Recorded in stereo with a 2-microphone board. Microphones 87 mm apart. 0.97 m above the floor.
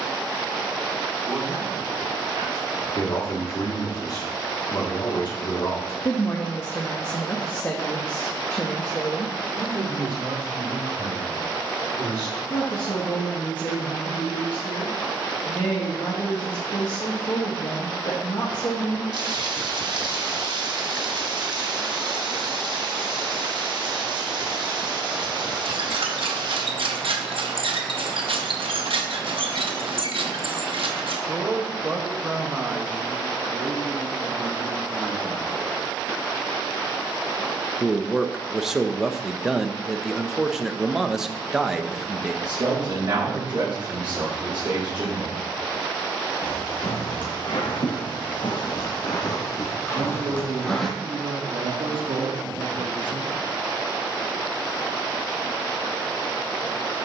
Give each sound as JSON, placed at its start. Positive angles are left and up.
{"t": 1.2, "sound": "a man speaking", "side_deg": -35, "distance_m": 2.0}
{"t": 3.0, "sound": "a man speaking", "side_deg": 50, "distance_m": 2.5}
{"t": 6.0, "sound": "a woman speaking", "side_deg": 30, "distance_m": 1.0}
{"t": 9.5, "sound": "a man speaking", "side_deg": -60, "distance_m": 3.0}
{"t": 12.5, "sound": "a woman speaking", "side_deg": 60, "distance_m": 1.4}
{"t": 19.1, "sound": "frying", "side_deg": -55, "distance_m": 1.3}
{"t": 25.6, "sound": "a squeak", "side_deg": -90, "distance_m": 0.9}
{"t": 31.3, "sound": "a man speaking", "side_deg": -20, "distance_m": 1.4}
{"t": 37.8, "sound": "a man speaking", "side_deg": -5, "distance_m": 0.6}
{"t": 42.5, "sound": "a man speaking", "side_deg": -50, "distance_m": 3.0}
{"t": 46.4, "sound": "footsteps", "side_deg": 75, "distance_m": 3.5}
{"t": 49.9, "sound": "a man speaking", "side_deg": -75, "distance_m": 1.5}
{"t": 51.8, "sound": "a man speaking", "side_deg": -75, "distance_m": 1.5}